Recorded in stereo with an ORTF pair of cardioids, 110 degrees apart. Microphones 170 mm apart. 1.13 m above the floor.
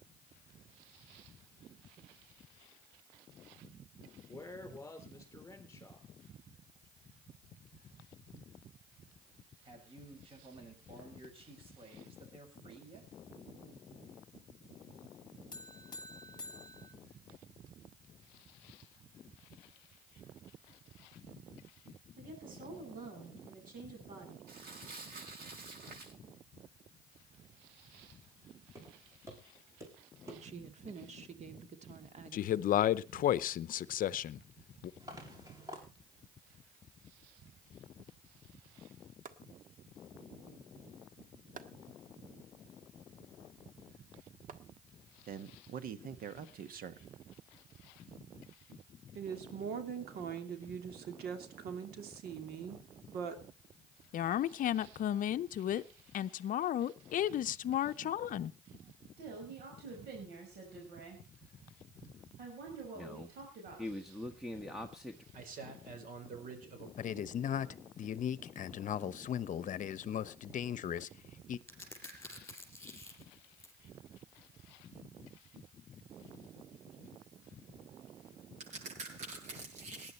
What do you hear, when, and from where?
4.3 s a man speaking: 15° left, 4.5 m
9.7 s a man speaking: 35° right, 6.5 m
15.5 s a buzzer: 25° left, 1.9 m
22.2 s a woman speaking: 55° right, 9 m
24.5 s crumpling: 60° right, 9.5 m
28.8 s footsteps: 20° right, 5 m
30.3 s a woman speaking: 40° right, 2 m
32.3 s a man speaking: 55° left, 0.7 m
35.0 s footsteps: 20° right, 7.5 m
39.2 s chopping: 50° right, 1.7 m
45.3 s a man speaking: 60° right, 1.5 m
49.1 s a woman speaking: 70° right, 3 m
54.1 s a woman speaking: 55° left, 0.7 m
59.2 s a woman speaking: 70° right, 5.5 m
63.0 s a man speaking: 5° right, 1.3 m
65.3 s a man speaking: 55° right, 4.5 m
67.0 s a man speaking: 50° left, 0.9 m
71.7 s a crack: 15° left, 5.5 m
78.6 s a crack: 45° right, 10 m